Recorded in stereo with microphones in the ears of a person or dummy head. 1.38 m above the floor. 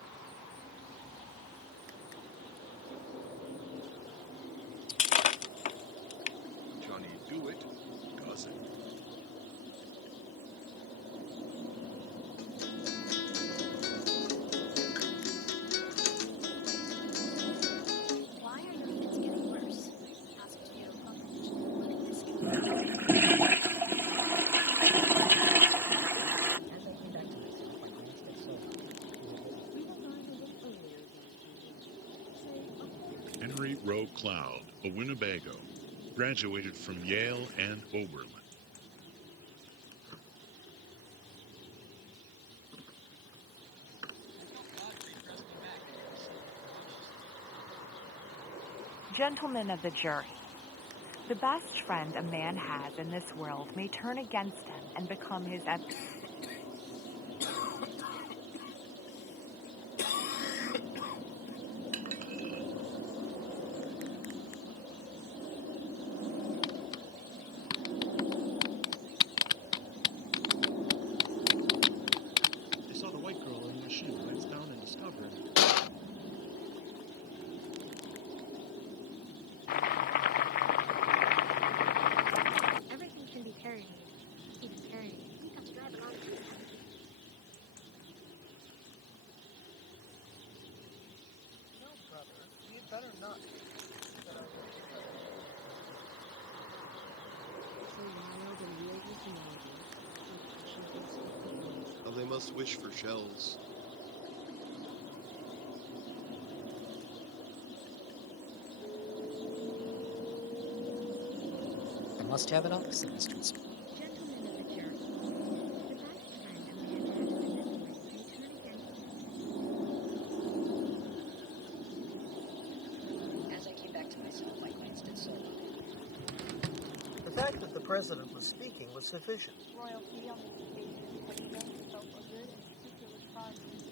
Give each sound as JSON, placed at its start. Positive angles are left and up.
{"t": 4.9, "sound": "breaking glass", "side_deg": 35}
{"t": 6.8, "sound": "a man speaking", "side_deg": -55}
{"t": 12.4, "sound": "a guitar", "side_deg": 75}
{"t": 18.4, "sound": "a woman speaking", "side_deg": 80}
{"t": 22.4, "sound": "a toilet flushing", "side_deg": -10}
{"t": 26.7, "sound": "a man speaking", "side_deg": -65}
{"t": 29.7, "sound": "a woman speaking", "side_deg": 60}
{"t": 33.4, "sound": "a man speaking", "side_deg": -45}
{"t": 39.9, "sound": "a drawer", "side_deg": -15}
{"t": 44.4, "sound": "a man speaking", "side_deg": -70}
{"t": 49.1, "sound": "a woman speaking", "side_deg": 10}
{"t": 55.9, "sound": "a cough", "side_deg": 55}
{"t": 61.9, "sound": "dishes clattering", "side_deg": -45}
{"t": 66.6, "sound": "tapping", "side_deg": 20}
{"t": 72.9, "sound": "a man speaking", "side_deg": -40}
{"t": 75.6, "sound": "a gunshot", "side_deg": 75}
{"t": 79.7, "sound": "chopping", "side_deg": 45}
{"t": 82.9, "sound": "a woman speaking", "side_deg": -55}
{"t": 85.4, "sound": "a woman speaking", "side_deg": -75}
{"t": 91.7, "sound": "a woman speaking", "side_deg": 30}
{"t": 97.9, "sound": "a woman speaking", "side_deg": -75}
{"t": 102.0, "sound": "a man speaking", "side_deg": -75}
{"t": 108.8, "sound": "an alarm", "side_deg": 15}
{"t": 112.2, "sound": "a man speaking", "side_deg": 70}
{"t": 113.9, "sound": "a woman speaking", "side_deg": -55}
{"t": 123.5, "sound": "a man speaking", "side_deg": -50}
{"t": 125.8, "sound": "a cupboard door", "side_deg": -55}
{"t": 127.2, "sound": "a man speaking", "side_deg": 15}
{"t": 129.7, "sound": "a woman speaking", "side_deg": 10}